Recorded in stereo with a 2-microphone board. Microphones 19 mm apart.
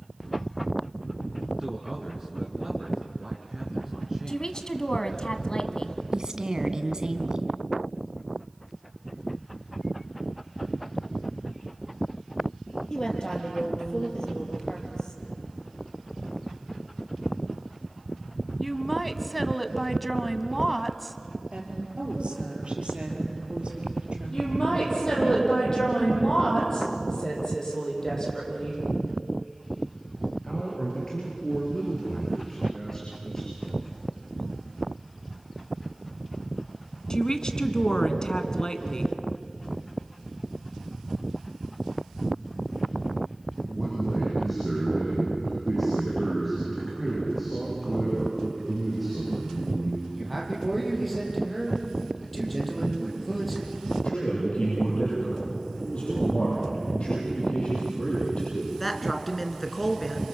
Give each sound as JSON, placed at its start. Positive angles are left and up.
{"t": 1.6, "sound": "a man speaking", "side_deg": -10, "distance_m": 2.5}
{"t": 4.3, "sound": "a woman speaking", "side_deg": 40, "distance_m": 1.5}
{"t": 6.1, "sound": "a woman speaking", "side_deg": -40, "distance_m": 1.7}
{"t": 12.9, "sound": "a woman speaking", "side_deg": 45, "distance_m": 4.5}
{"t": 18.6, "sound": "a woman speaking", "side_deg": 5, "distance_m": 1.4}
{"t": 21.5, "sound": "a woman speaking", "side_deg": -75, "distance_m": 5.5}
{"t": 24.3, "sound": "a woman speaking", "side_deg": 30, "distance_m": 8.5}
{"t": 30.4, "sound": "a man speaking", "side_deg": 25, "distance_m": 4.5}
{"t": 37.1, "sound": "a woman speaking", "side_deg": 40, "distance_m": 2.0}
{"t": 43.6, "sound": "a man speaking", "side_deg": -5, "distance_m": 9.0}
{"t": 50.1, "sound": "a man speaking", "side_deg": 0, "distance_m": 6.5}
{"t": 53.9, "sound": "a man speaking", "side_deg": 75, "distance_m": 8.0}
{"t": 58.8, "sound": "a man speaking", "side_deg": 5, "distance_m": 2.0}